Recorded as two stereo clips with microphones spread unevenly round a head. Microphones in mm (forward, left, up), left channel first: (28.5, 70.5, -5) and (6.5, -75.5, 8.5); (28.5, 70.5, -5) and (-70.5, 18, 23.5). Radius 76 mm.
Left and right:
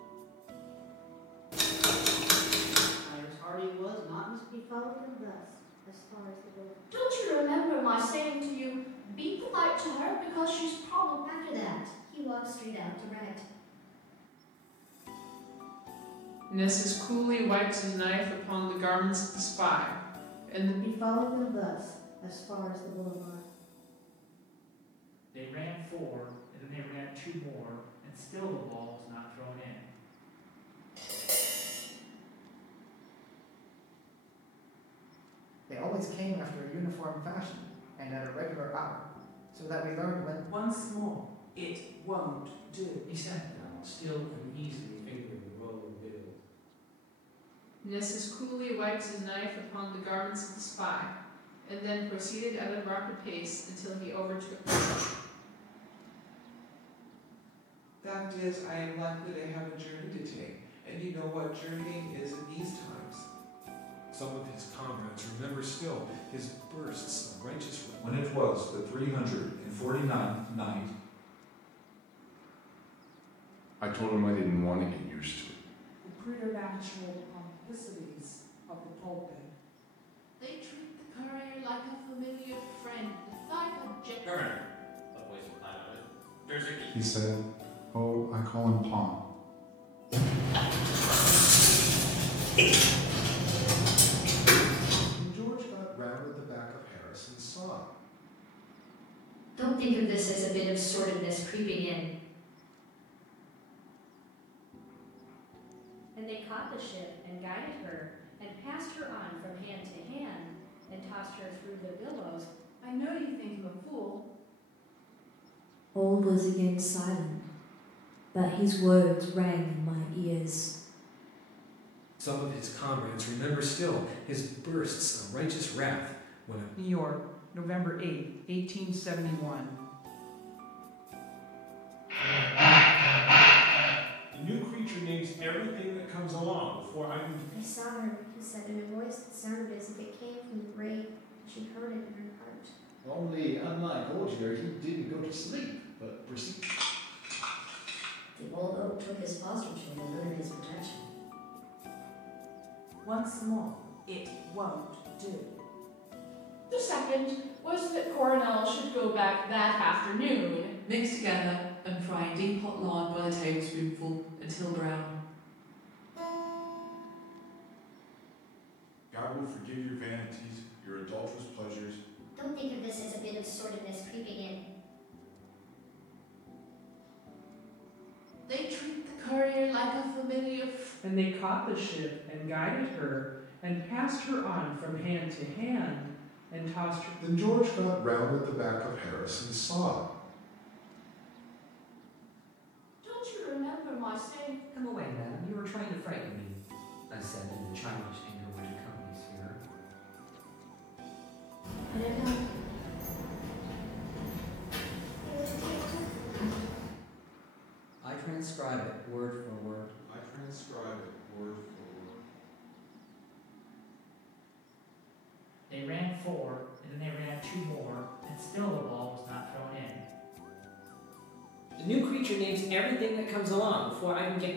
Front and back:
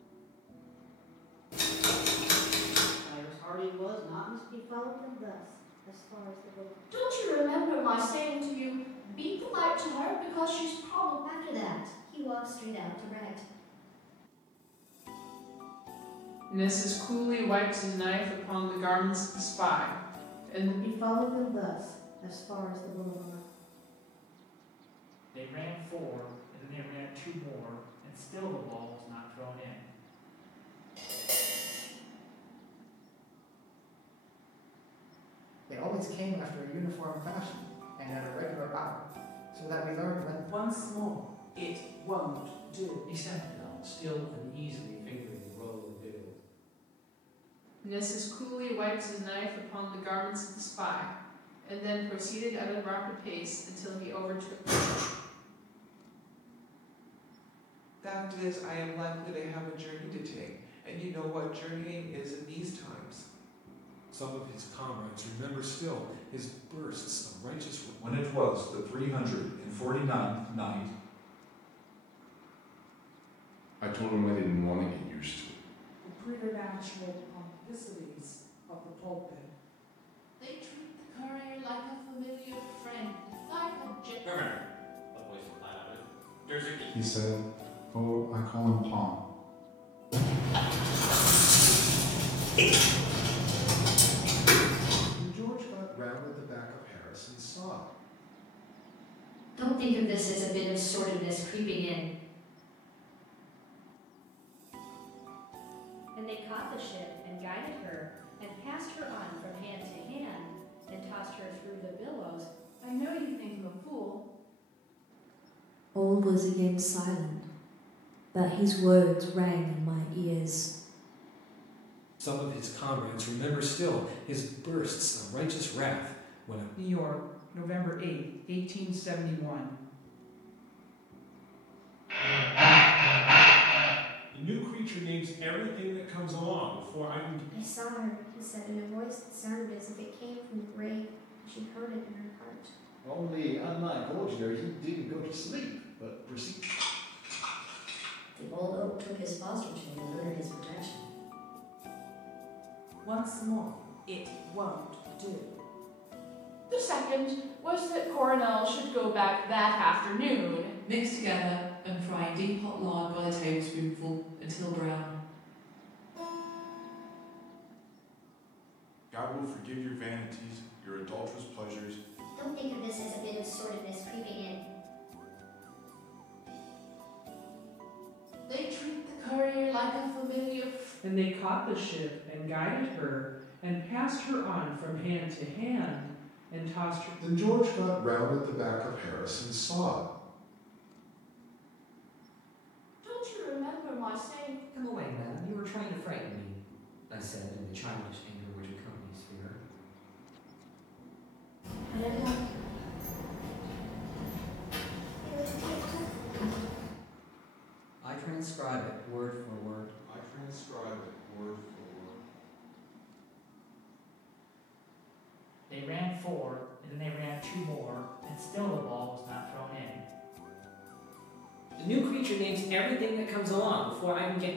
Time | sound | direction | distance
1.5 | ticking | 10° right | 0.5 m
3.0 | a man speaking | 30° right | 1.0 m
4.5 | a woman speaking | 150° right | 1.3 m
6.9 | a woman speaking | 55° left | 1.8 m
11.2 | a woman speaking | 55° left | 2.0 m
16.5 | a woman speaking | 60° right | 0.7 m
20.8 | a woman speaking | 25° left | 1.0 m
25.3 | a man speaking | 65° left | 1.8 m
31.0 | tapping | 140° right | 0.9 m
35.7 | a man speaking | 160° right | 0.6 m
40.5 | a woman speaking | 45° left | 1.8 m
43.1 | a man speaking | 125° left | 1.6 m
47.8 | a woman speaking | 135° left | 2.0 m
54.7 | breathing | 45° left | 1.3 m
58.0 | a woman speaking | 130° left | 1.2 m
64.1 | a man speaking | 175° left | 0.6 m
68.0 | a man speaking | 145° left | 1.5 m
73.8 | a man speaking | straight ahead | 0.6 m
76.0 | a woman speaking | 10° right | 1.1 m
80.4 | a woman speaking | 65° left | 1.1 m
84.2 | a man speaking | 60° left | 1.6 m
86.9 | a man speaking | 45° right | 0.5 m
90.1 | chewing | 80° left | 1.6 m
95.2 | a man speaking | 30° left | 0.9 m
99.6 | a woman speaking | 65° left | 1.6 m
106.2 | a woman speaking | 160° right | 0.8 m
112.8 | a woman speaking | 70° left | 0.9 m
116.0 | a woman speaking | 160° left | 0.6 m
122.2 | a man speaking | 60° left | 0.7 m
126.8 | a woman speaking | 5° right | 0.5 m
132.1 | breathing | 125° left | 1.1 m
134.3 | a man speaking | 175° left | 1.4 m
137.5 | a woman speaking | 160° left | 0.7 m
143.0 | a man speaking | 110° right | 0.6 m
146.6 | keys jangling | 10° right | 1.3 m
148.4 | a woman speaking | 125° left | 1.8 m
153.1 | a woman speaking | 165° right | 0.6 m
156.7 | a woman speaking | 135° left | 1.0 m
160.9 | a woman speaking | 155° right | 1.3 m
166.2 | a guitar | 135° left | 2.0 m
169.1 | a man speaking | 120° left | 1.0 m
172.4 | a woman speaking | 60° left | 1.7 m
178.5 | a woman speaking | 95° right | 0.8 m
181.0 | a woman speaking | 175° right | 0.6 m
187.2 | a man speaking | 170° right | 0.9 m
193.0 | a woman speaking | 140° left | 2.0 m
194.7 | a man speaking | straight behind | 1.2 m
201.6 | a child speaking | 20° left | 0.7 m
208.0 | a man speaking | 45° left | 0.7 m
210.0 | a man speaking | 60° left | 1.7 m
215.7 | a man speaking | 95° left | 1.5 m
221.8 | a man speaking | 25° left | 0.8 m